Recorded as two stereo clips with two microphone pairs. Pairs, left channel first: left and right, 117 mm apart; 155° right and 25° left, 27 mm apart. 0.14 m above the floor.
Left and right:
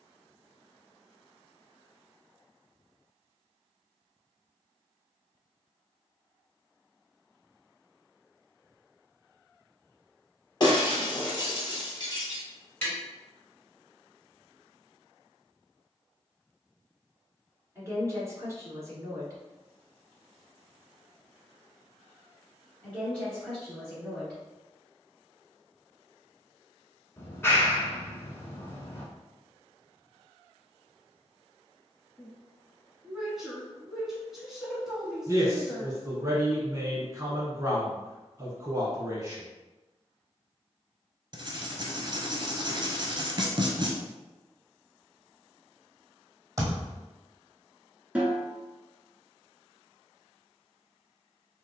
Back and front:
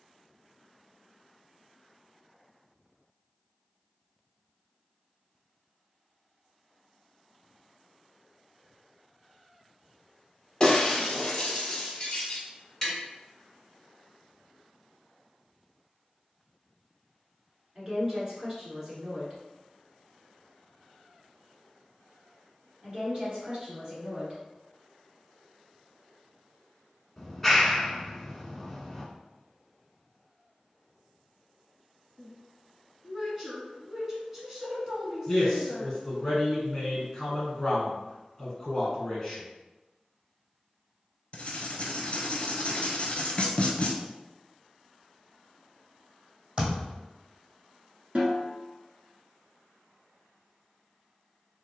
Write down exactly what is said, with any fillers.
Again, Jed's question was ignored. Again, Jed's question was ignored. Richard, Richard, you should have told me This sooner. was the ready-made common ground of cooperation.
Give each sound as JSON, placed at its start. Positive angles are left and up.
{"t": 10.6, "sound": "breaking glass", "azimuth_deg": 140, "distance_m": 1.3}
{"t": 12.8, "sound": "tapping", "azimuth_deg": 140, "distance_m": 1.7}
{"t": 17.8, "sound": "a woman speaking", "azimuth_deg": -35, "distance_m": 1.7}
{"t": 22.8, "sound": "a woman speaking", "azimuth_deg": -20, "distance_m": 1.9}
{"t": 27.2, "sound": "a clap", "azimuth_deg": 125, "distance_m": 1.0}
{"t": 32.2, "sound": "a woman speaking", "azimuth_deg": -10, "distance_m": 1.0}
{"t": 35.3, "sound": "a man speaking", "azimuth_deg": -100, "distance_m": 1.5}
{"t": 41.3, "sound": "writing", "azimuth_deg": -125, "distance_m": 0.7}
{"t": 46.6, "sound": "a thud", "azimuth_deg": -30, "distance_m": 2.0}
{"t": 48.1, "sound": "a snare drum", "azimuth_deg": -10, "distance_m": 1.0}